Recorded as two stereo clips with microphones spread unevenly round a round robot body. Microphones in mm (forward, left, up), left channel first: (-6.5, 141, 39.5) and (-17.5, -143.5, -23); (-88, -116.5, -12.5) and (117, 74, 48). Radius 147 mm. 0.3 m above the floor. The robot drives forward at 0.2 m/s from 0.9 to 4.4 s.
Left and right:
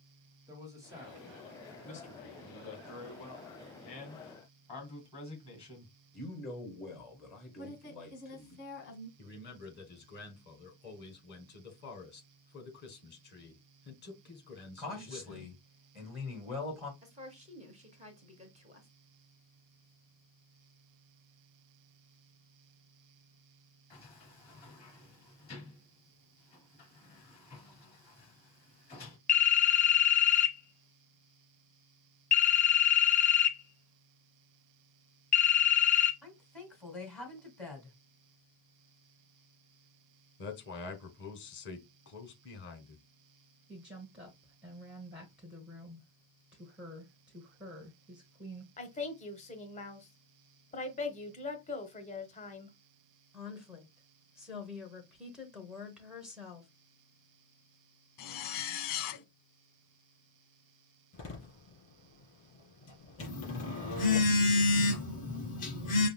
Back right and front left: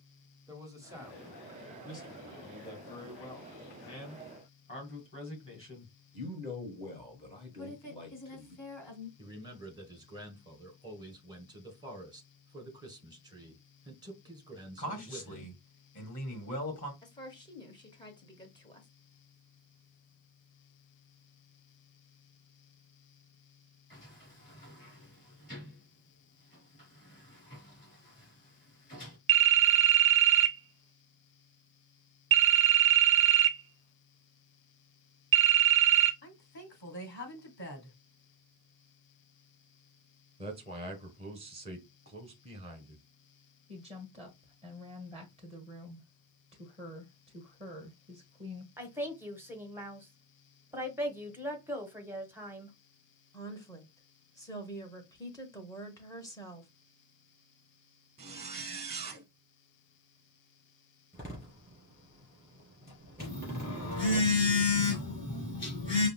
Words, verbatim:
There was a sound. Mister knew that very well, and, armed with resignation, you know well that I don't like to... But if it like is an affair of... He remembered that his grandfather always went to the forest for the Christmas tree and took his grandson cautiously with him. And leaning well upon... As far as she knew, she tried to be good to us. They haven't a bed. That's why I propose to stay close behind it. He jumped up and ran back to the room. To her, to her, his queen. I thank you, Singing Mouse, but I beg you, do not go for yet a time. Conflict. Sylvia repeated the word to herself.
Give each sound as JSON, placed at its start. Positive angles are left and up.
{"t": 0.5, "sound": "a man speaking", "azimuth_deg": -45, "distance_m": 1.5}
{"t": 1.9, "sound": "a man speaking", "azimuth_deg": 155, "distance_m": 2.0}
{"t": 6.1, "sound": "a man speaking", "azimuth_deg": -160, "distance_m": 1.4}
{"t": 7.6, "sound": "a woman speaking", "azimuth_deg": 145, "distance_m": 2.5}
{"t": 9.2, "sound": "a man speaking", "azimuth_deg": 130, "distance_m": 1.3}
{"t": 14.8, "sound": "a man speaking", "azimuth_deg": -165, "distance_m": 1.9}
{"t": 17.0, "sound": "a woman speaking", "azimuth_deg": -100, "distance_m": 1.2}
{"t": 23.9, "sound": "a sliding door", "azimuth_deg": 160, "distance_m": 3.0}
{"t": 29.3, "sound": "a phone ringing", "azimuth_deg": -5, "distance_m": 0.7}
{"t": 36.2, "sound": "a woman speaking", "azimuth_deg": 180, "distance_m": 1.9}
{"t": 40.4, "sound": "a man speaking", "azimuth_deg": 115, "distance_m": 1.1}
{"t": 43.7, "sound": "a woman speaking", "azimuth_deg": -25, "distance_m": 1.7}
{"t": 48.8, "sound": "a woman speaking", "azimuth_deg": 150, "distance_m": 0.9}
{"t": 53.3, "sound": "a woman speaking", "azimuth_deg": -140, "distance_m": 1.1}
{"t": 58.2, "sound": "a zipper", "azimuth_deg": 115, "distance_m": 0.7}
{"t": 61.1, "sound": "a door slam", "azimuth_deg": 135, "distance_m": 3.0}
{"t": 63.2, "sound": "a phone buzzing", "azimuth_deg": 155, "distance_m": 2.5}